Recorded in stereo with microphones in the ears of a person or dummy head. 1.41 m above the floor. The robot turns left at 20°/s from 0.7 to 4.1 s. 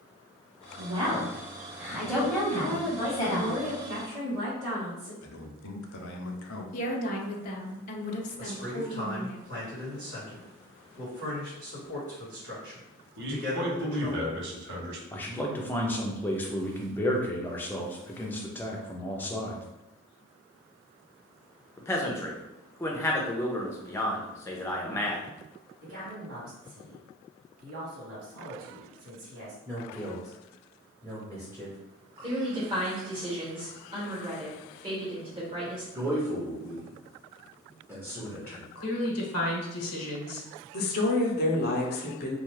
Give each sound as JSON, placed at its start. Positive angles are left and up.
{"t": 0.8, "sound": "a woman speaking", "azimuth_deg": -150, "distance_m": 0.8}
{"t": 2.5, "sound": "a woman speaking", "azimuth_deg": -85, "distance_m": 1.2}
{"t": 5.2, "sound": "a man speaking", "side_deg": 60, "distance_m": 0.5}
{"t": 6.7, "sound": "a woman speaking", "side_deg": 45, "distance_m": 0.5}
{"t": 8.4, "sound": "a man speaking", "side_deg": -60, "distance_m": 1.3}
{"t": 13.2, "sound": "a man speaking", "side_deg": -65, "distance_m": 0.8}
{"t": 15.1, "sound": "a man speaking", "side_deg": 10, "distance_m": 0.6}
{"t": 21.8, "sound": "a man speaking", "side_deg": 15, "distance_m": 0.6}
{"t": 25.8, "sound": "a woman speaking", "side_deg": -60, "distance_m": 1.4}
{"t": 29.6, "sound": "a man speaking", "side_deg": -20, "distance_m": 0.9}
{"t": 32.2, "sound": "a woman speaking", "side_deg": -20, "distance_m": 1.3}
{"t": 36.0, "sound": "a man speaking", "side_deg": -15, "distance_m": 0.9}
{"t": 38.8, "sound": "a woman speaking", "side_deg": 80, "distance_m": 0.9}
{"t": 40.7, "sound": "a woman speaking", "side_deg": 45, "distance_m": 0.6}